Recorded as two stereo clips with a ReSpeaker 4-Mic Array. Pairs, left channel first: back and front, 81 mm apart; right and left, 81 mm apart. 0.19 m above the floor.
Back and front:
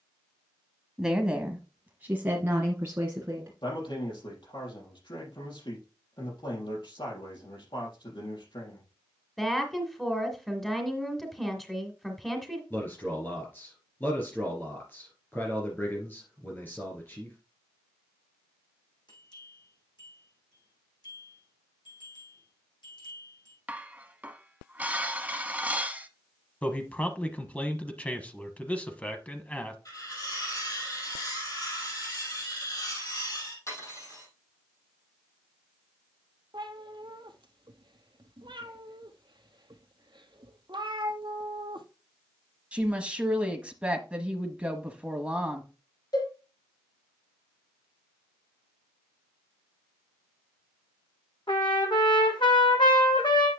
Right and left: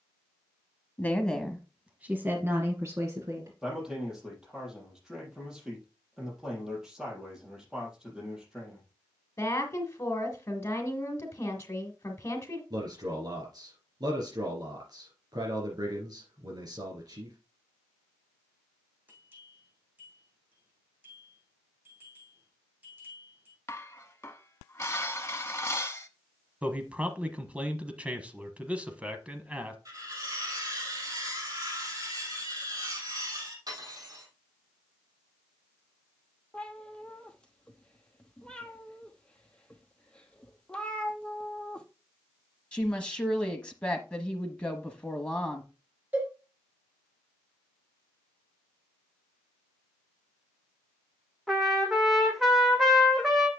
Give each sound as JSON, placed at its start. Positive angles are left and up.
{"t": 1.0, "sound": "a woman speaking", "azimuth_deg": -75, "distance_m": 1.2}
{"t": 3.6, "sound": "a man speaking", "azimuth_deg": 170, "distance_m": 5.5}
{"t": 9.4, "sound": "a woman speaking", "azimuth_deg": -95, "distance_m": 1.5}
{"t": 12.7, "sound": "a man speaking", "azimuth_deg": 120, "distance_m": 3.0}
{"t": 19.1, "sound": "a bell", "azimuth_deg": 160, "distance_m": 5.5}
{"t": 23.7, "sound": "dishes clattering", "azimuth_deg": -55, "distance_m": 0.9}
{"t": 26.6, "sound": "a man speaking", "azimuth_deg": 135, "distance_m": 1.2}
{"t": 29.9, "sound": "cutlery clinking", "azimuth_deg": 135, "distance_m": 4.0}
{"t": 33.7, "sound": "cutlery clinking", "azimuth_deg": 130, "distance_m": 5.0}
{"t": 36.5, "sound": "a cat meowing", "azimuth_deg": -10, "distance_m": 1.0}
{"t": 42.7, "sound": "a woman speaking", "azimuth_deg": -40, "distance_m": 1.0}
{"t": 46.1, "sound": "a cowbell", "azimuth_deg": 155, "distance_m": 4.0}
{"t": 51.5, "sound": "a trumpet", "azimuth_deg": 180, "distance_m": 1.6}